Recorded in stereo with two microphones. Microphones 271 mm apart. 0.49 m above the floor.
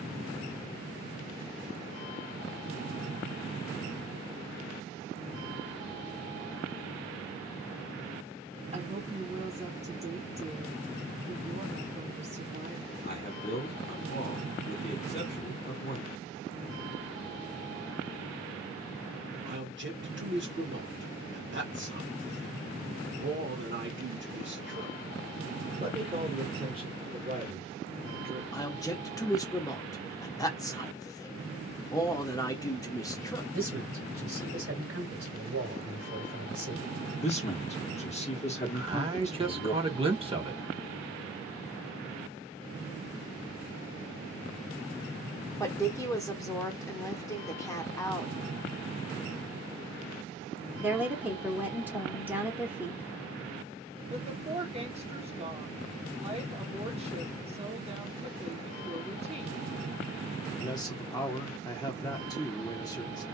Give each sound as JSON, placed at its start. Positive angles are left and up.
{"t": 8.7, "sound": "a woman speaking", "side_deg": -25, "distance_m": 0.7}
{"t": 13.0, "sound": "a man speaking", "side_deg": 35, "distance_m": 1.5}
{"t": 19.4, "sound": "a man speaking", "side_deg": -40, "distance_m": 1.1}
{"t": 25.8, "sound": "a man speaking", "side_deg": -30, "distance_m": 1.6}
{"t": 28.5, "sound": "a man speaking", "side_deg": 10, "distance_m": 0.8}
{"t": 33.5, "sound": "a man speaking", "side_deg": -50, "distance_m": 1.7}
{"t": 37.2, "sound": "a man speaking", "side_deg": 25, "distance_m": 1.0}
{"t": 38.7, "sound": "a man speaking", "side_deg": -20, "distance_m": 0.8}
{"t": 45.6, "sound": "a woman speaking", "side_deg": 10, "distance_m": 0.8}
{"t": 50.8, "sound": "a woman speaking", "side_deg": -5, "distance_m": 0.9}
{"t": 54.1, "sound": "a woman speaking", "side_deg": -20, "distance_m": 0.8}
{"t": 60.6, "sound": "a man speaking", "side_deg": 15, "distance_m": 0.9}